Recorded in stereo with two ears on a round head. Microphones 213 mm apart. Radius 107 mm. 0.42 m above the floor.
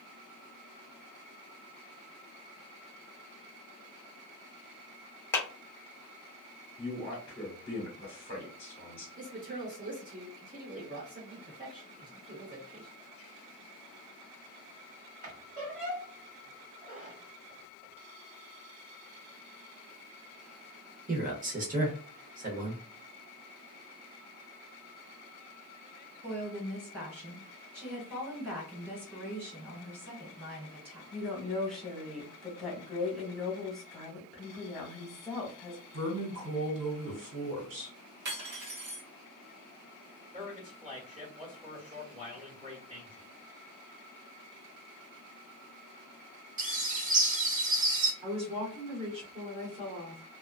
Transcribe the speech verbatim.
You ought to have been at the fight, Sons. This maternal solicitude continually brought some imperfection into the pupil's education. "You're up, sister," said one. Foiled in this fashion, she had fallen back in desperation on her second line of attack. "You don't know, Cherie, but that great and noble Scarlet Pimpernel himself has..." Vermin crawled over the floors. Durgan's flagship was for a short while in great danger. I was walking the ridgepole and I fell off.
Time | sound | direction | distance
5.3 | a clap | 10° left (ahead or behind) | 0.6 m
6.8 | a man speaking | 20° left (ahead or behind) | 1.6 m
9.2 | a woman speaking | 35° right (ahead or behind) | 1.1 m
15.2 | a squeak | 35° right (ahead or behind) | 1.0 m
21.1 | a man speaking | 35° right (ahead or behind) | 0.9 m
26.2 | a woman speaking | 10° right (ahead or behind) | 1.7 m
31.1 | a woman speaking | centre (ahead or behind) | 1.1 m
35.9 | a woman speaking | 55° right (ahead or behind) | 1.9 m
38.2 | cutlery clinking | 45° right (ahead or behind) | 0.9 m
40.3 | a man speaking | 20° right (ahead or behind) | 1.5 m
46.6 | a bird | 35° right (ahead or behind) | 0.6 m
48.2 | a woman speaking | 25° right (ahead or behind) | 1.3 m